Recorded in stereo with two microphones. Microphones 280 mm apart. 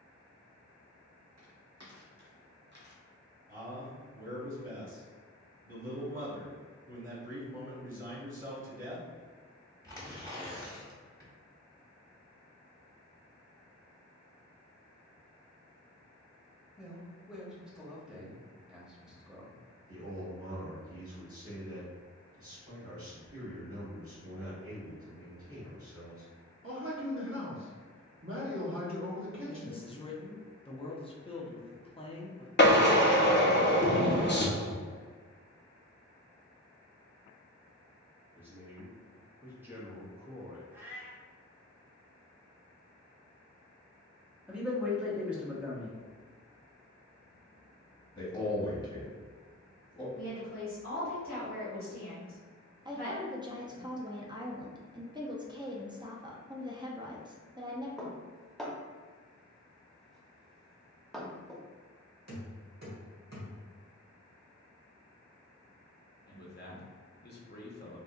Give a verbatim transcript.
Ah, where was Bess, the little mother, who in that brief moment resigned herself to death? Well, where's Mister Loveday? Asked Missus Grubb. The old monarchies would say that despite our superior numbers, we're not able to maintain ourselves. I'll hide you in the house. Maddie'll hide you over the As kitchen. this is written, the world is filled with the playing of His name was General Croy. Have you been awake lately, Mister Montgomery? They all went in. Look. We had the place all decked out where it would stand. I've but... heard of the Giant's Causeway in Ireland, and Fingal's Cave in Staffa, one of the Hebrides, but I'd never... And with that, this brave fellow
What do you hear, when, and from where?
1.4 s footsteps: 65° right (ahead or behind), 1.6 m; by 3.0 s 30° right (ahead or behind), 1.2 m
3.5 s a man speaking: 30° right (ahead or behind), 1.0 m
9.8 s tearing paper: 10° left (ahead or behind), 1.2 m
16.8 s a man speaking: centre (ahead or behind), 0.9 m
19.9 s a man speaking: 50° right (ahead or behind), 1.7 m
26.6 s a man speaking: 45° right (ahead or behind), 1.1 m
29.5 s a man speaking: 20° left (ahead or behind), 0.6 m
32.6 s a drill: 40° left (ahead or behind), 0.6 m
38.4 s a man speaking: 5° right (ahead or behind), 0.8 m
40.7 s a cat meowing: 5° right (ahead or behind), 0.8 m
44.5 s a man speaking: 5° right (ahead or behind), 1.0 m
48.2 s a man speaking: 15° left (ahead or behind), 0.9 m
50.1 s a woman speaking: 55° right (ahead or behind), 1.5 m
52.9 s a woman speaking: 15° right (ahead or behind), 0.5 m
58.0 s dishes clattering: centre (ahead or behind), 0.7 m
62.3 s knocking: 65° right (ahead or behind), 1.6 m
66.3 s a man speaking: 35° left (ahead or behind), 0.8 m